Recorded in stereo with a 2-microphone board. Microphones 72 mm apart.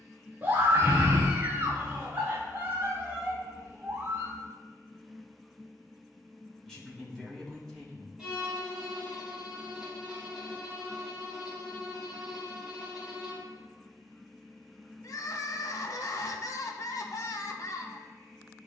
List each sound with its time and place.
0.4 s a scream: 30° right (ahead or behind), 0.9 m
6.7 s a man speaking: 10° left (ahead or behind), 3 m
8.2 s a violin: 10° right (ahead or behind), 2 m
15.0 s crying: 50° left (ahead or behind), 0.6 m